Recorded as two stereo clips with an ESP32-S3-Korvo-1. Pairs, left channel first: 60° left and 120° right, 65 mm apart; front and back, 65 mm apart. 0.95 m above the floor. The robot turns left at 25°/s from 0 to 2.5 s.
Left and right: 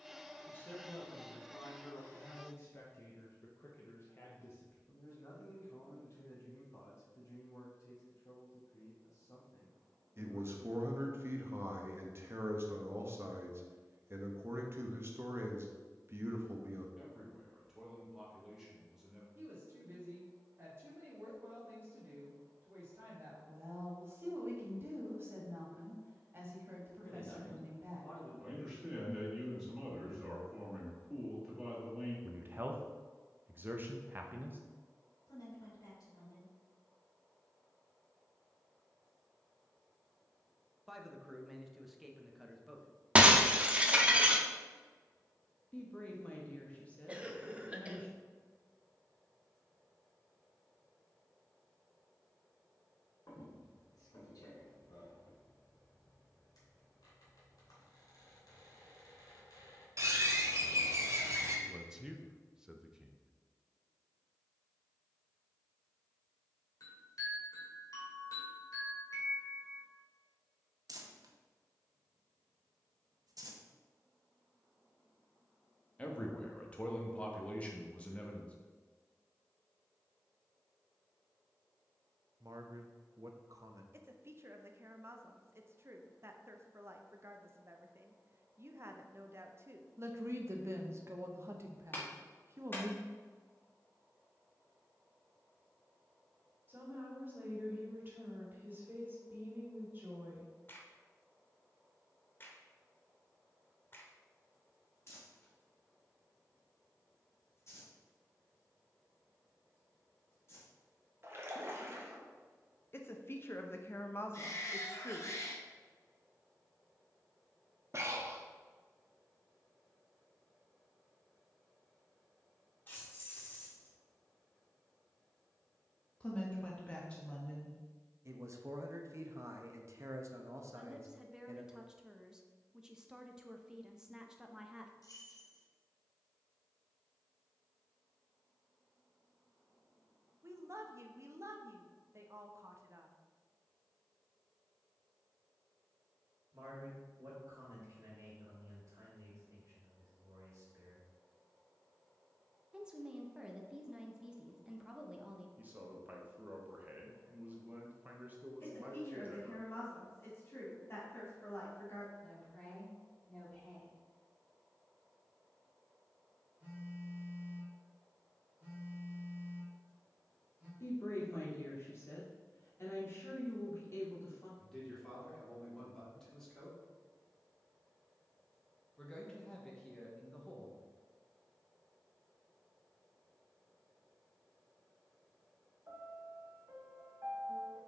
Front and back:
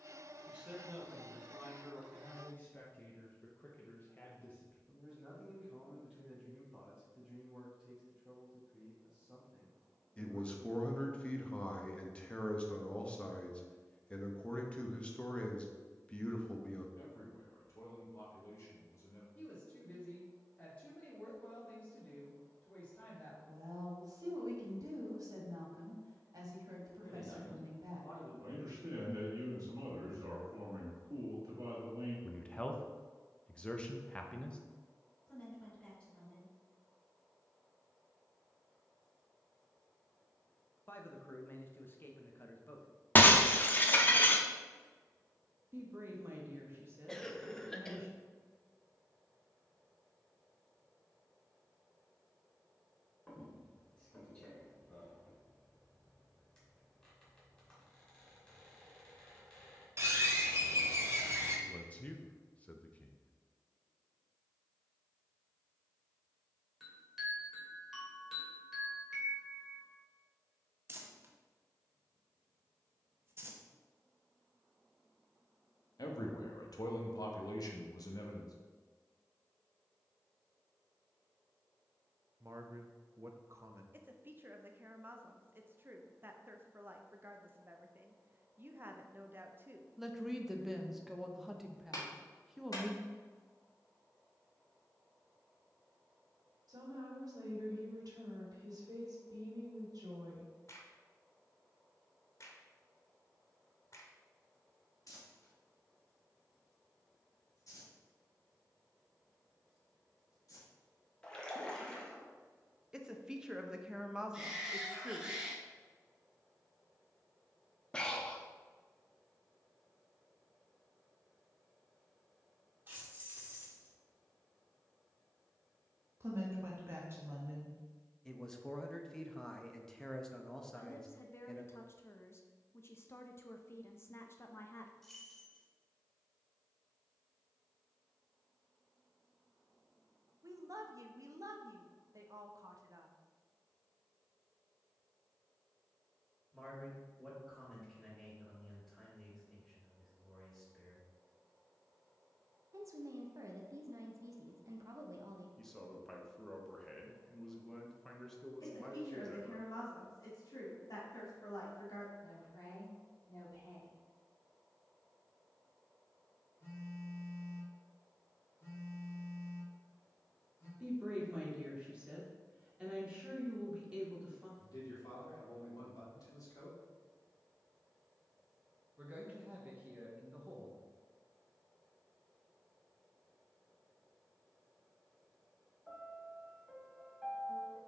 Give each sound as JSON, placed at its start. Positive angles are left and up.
{"t": 0.5, "sound": "a man speaking", "azimuth_deg": 115, "distance_m": 1.2}
{"t": 2.1, "sound": "a man speaking", "azimuth_deg": 55, "distance_m": 0.8}
{"t": 4.9, "sound": "a man speaking", "azimuth_deg": 105, "distance_m": 2.0}
{"t": 10.2, "sound": "a man speaking", "azimuth_deg": -70, "distance_m": 0.9}
{"t": 17.0, "sound": "a man speaking", "azimuth_deg": -35, "distance_m": 2.0}
{"t": 19.4, "sound": "a woman speaking", "azimuth_deg": -70, "distance_m": 2.0}
{"t": 23.5, "sound": "a woman speaking", "azimuth_deg": -170, "distance_m": 1.8}
{"t": 27.0, "sound": "a man speaking", "azimuth_deg": 10, "distance_m": 2.5}
{"t": 28.4, "sound": "a man speaking", "azimuth_deg": 155, "distance_m": 2.0}
{"t": 32.2, "sound": "a man speaking", "azimuth_deg": -70, "distance_m": 0.6}
{"t": 35.3, "sound": "a woman speaking", "azimuth_deg": 75, "distance_m": 2.5}
{"t": 40.9, "sound": "a man speaking", "azimuth_deg": -30, "distance_m": 0.7}
{"t": 43.1, "sound": "breaking glass", "azimuth_deg": -50, "distance_m": 0.5}
{"t": 45.7, "sound": "a woman speaking", "azimuth_deg": 130, "distance_m": 0.9}
{"t": 47.1, "sound": "a cough", "azimuth_deg": -70, "distance_m": 0.5}
{"t": 53.3, "sound": "a squeak", "azimuth_deg": 80, "distance_m": 2.5}
{"t": 60.0, "sound": "a bird", "azimuth_deg": -145, "distance_m": 1.0}
{"t": 61.7, "sound": "a man speaking", "azimuth_deg": -45, "distance_m": 0.6}
{"t": 66.8, "sound": "a chime", "azimuth_deg": 95, "distance_m": 2.0}
{"t": 70.9, "sound": "crumpling", "azimuth_deg": -130, "distance_m": 0.8}
{"t": 76.0, "sound": "a man speaking", "azimuth_deg": -5, "distance_m": 1.0}
{"t": 82.4, "sound": "a man speaking", "azimuth_deg": -140, "distance_m": 0.7}
{"t": 83.9, "sound": "a woman speaking", "azimuth_deg": -140, "distance_m": 0.6}
{"t": 90.0, "sound": "a woman speaking", "azimuth_deg": -95, "distance_m": 0.8}
{"t": 91.9, "sound": "a clap", "azimuth_deg": 5, "distance_m": 1.5}
{"t": 96.7, "sound": "a woman speaking", "azimuth_deg": -175, "distance_m": 1.7}
{"t": 100.7, "sound": "a crack", "azimuth_deg": 15, "distance_m": 0.8}
{"t": 105.1, "sound": "crumpling", "azimuth_deg": 20, "distance_m": 2.0}
{"t": 111.2, "sound": "a splash", "azimuth_deg": -75, "distance_m": 1.1}
{"t": 112.9, "sound": "a woman speaking", "azimuth_deg": 105, "distance_m": 0.6}
{"t": 114.3, "sound": "a shout", "azimuth_deg": 105, "distance_m": 1.6}
{"t": 117.9, "sound": "breathing", "azimuth_deg": -75, "distance_m": 0.7}
{"t": 122.9, "sound": "keys jangling", "azimuth_deg": 120, "distance_m": 1.4}
{"t": 126.2, "sound": "a woman speaking", "azimuth_deg": 135, "distance_m": 1.0}
{"t": 128.2, "sound": "a man speaking", "azimuth_deg": -80, "distance_m": 0.7}
{"t": 130.7, "sound": "a woman speaking", "azimuth_deg": -40, "distance_m": 0.7}
{"t": 135.0, "sound": "keys jangling", "azimuth_deg": 85, "distance_m": 0.9}
{"t": 140.4, "sound": "a woman speaking", "azimuth_deg": -155, "distance_m": 0.7}
{"t": 146.5, "sound": "a man speaking", "azimuth_deg": -90, "distance_m": 2.0}
{"t": 152.7, "sound": "a woman speaking", "azimuth_deg": 165, "distance_m": 0.7}
{"t": 155.6, "sound": "a man speaking", "azimuth_deg": -80, "distance_m": 1.0}
{"t": 158.6, "sound": "a woman speaking", "azimuth_deg": 15, "distance_m": 2.5}
{"t": 162.2, "sound": "a woman speaking", "azimuth_deg": -10, "distance_m": 2.5}
{"t": 166.6, "sound": "a phone buzzing", "azimuth_deg": -50, "distance_m": 2.0}
{"t": 170.8, "sound": "a woman speaking", "azimuth_deg": 110, "distance_m": 1.8}
{"t": 174.6, "sound": "a man speaking", "azimuth_deg": -20, "distance_m": 2.5}
{"t": 179.0, "sound": "a man speaking", "azimuth_deg": 130, "distance_m": 1.1}
{"t": 185.9, "sound": "a piano", "azimuth_deg": -95, "distance_m": 1.2}